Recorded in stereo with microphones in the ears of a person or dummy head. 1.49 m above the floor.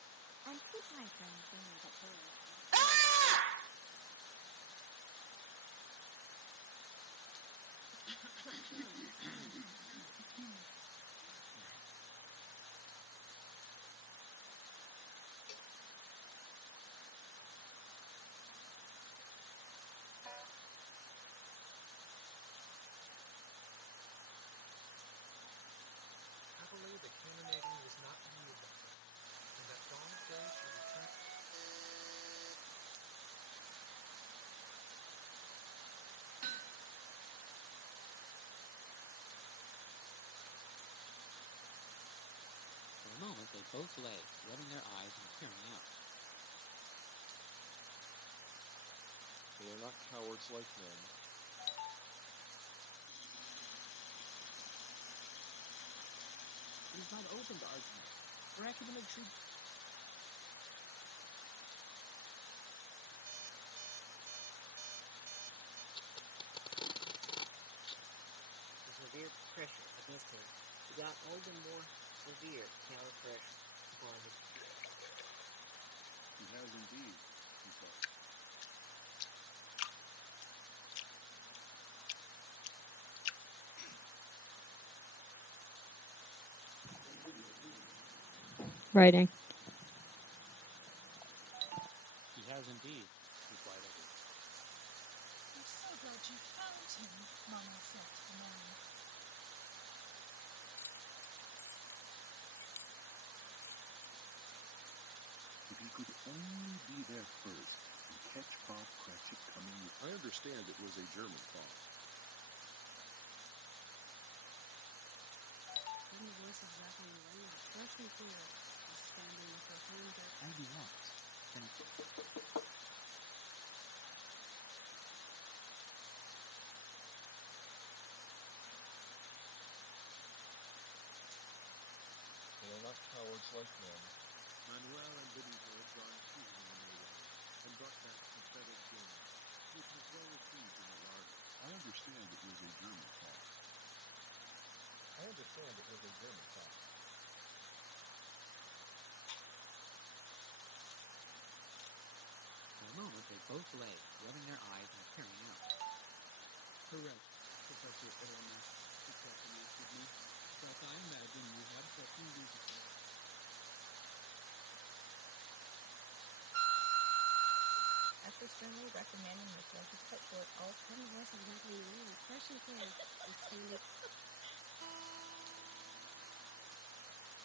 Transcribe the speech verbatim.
And keep my friend James at bay. Ah! Happily, the cannonading was not renewed, and at dawn's day she returned. For a moment, they both lay, rubbing their eyes and peering out. They are not cowards like men. It is not open to argument, or academic truth. The severe pressure against him begot all the more severe counter-pressure upon him. He has indeed, he thought. Writing. He has indeed, replied Edward. I'm so glad you found him, Mama said to the man. If he could only be there first and catch Bob Cratchit coming with... I understand it was a German thought. Isn't the voice exactly right? Especially for your standing with her hands up. I do not. Thank you. They are not cowards like men. Manuel and Benito had gone shooting in the neighborhood and brought back some feathered game, which was well received in the larder. I understand it was a German thought. I understand it was a German thought. For a moment, they both lay, rubbing their eyes and peering out. Correct, Professor Aramis, the captain answered me, but I imagine you have something reasonable. After sternly recommending Mister to cut short all ten voices exactly in the question for extended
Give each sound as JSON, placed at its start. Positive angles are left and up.
{"t": 0.5, "sound": "a woman speaking", "side_deg": -20}
{"t": 2.7, "sound": "a scream", "side_deg": -65}
{"t": 7.9, "sound": "throat clearing", "side_deg": 5}
{"t": 15.5, "sound": "a cowbell", "side_deg": 80}
{"t": 20.2, "sound": "a piano", "side_deg": -10}
{"t": 26.6, "sound": "a man speaking", "side_deg": -85}
{"t": 30.1, "sound": "a flute", "side_deg": -65}
{"t": 31.5, "sound": "a buzzer", "side_deg": -75}
{"t": 36.4, "sound": "hammering", "side_deg": -45}
{"t": 43.0, "sound": "a man speaking", "side_deg": 35}
{"t": 49.6, "sound": "a man speaking", "side_deg": -5}
{"t": 52.9, "sound": "a running tap", "side_deg": 80}
{"t": 56.9, "sound": "a man speaking", "side_deg": 60}
{"t": 63.3, "sound": "an alarm clock", "side_deg": -40}
{"t": 66.0, "sound": "tape being pulled", "side_deg": 30}
{"t": 68.9, "sound": "a man speaking", "side_deg": -50}
{"t": 74.5, "sound": "a splash", "side_deg": 65}
{"t": 76.4, "sound": "a man speaking", "side_deg": 60}
{"t": 78.0, "sound": "dripping", "side_deg": 75}
{"t": 83.8, "sound": "a cough", "side_deg": 60}
{"t": 86.8, "sound": "writing", "side_deg": 15}
{"t": 92.4, "sound": "a man speaking", "side_deg": -30}
{"t": 95.5, "sound": "a woman speaking", "side_deg": -75}
{"t": 100.8, "sound": "keys jangling", "side_deg": 20}
{"t": 105.7, "sound": "a man speaking", "side_deg": -20}
{"t": 110.0, "sound": "a man speaking", "side_deg": -65}
{"t": 116.1, "sound": "a woman speaking", "side_deg": -75}
{"t": 120.4, "sound": "a man speaking", "side_deg": 25}
{"t": 121.8, "sound": "knocking", "side_deg": 85}
{"t": 132.6, "sound": "a man speaking", "side_deg": 40}
{"t": 134.7, "sound": "a man speaking", "side_deg": -55}
{"t": 141.6, "sound": "a man speaking", "side_deg": -40}
{"t": 145.2, "sound": "a man speaking", "side_deg": -45}
{"t": 149.3, "sound": "chewing", "side_deg": 65}
{"t": 152.8, "sound": "a man speaking", "side_deg": -80}
{"t": 156.9, "sound": "a man speaking", "side_deg": 70}
{"t": 162.7, "sound": "a snare drum", "side_deg": 75}
{"t": 166.5, "sound": "a flute", "side_deg": -70}
{"t": 168.2, "sound": "a woman speaking", "side_deg": -50}
{"t": 170.9, "sound": "a woman speaking", "side_deg": -60}
{"t": 172.8, "sound": "a giggle", "side_deg": -35}
{"t": 174.8, "sound": "a guitar", "side_deg": -45}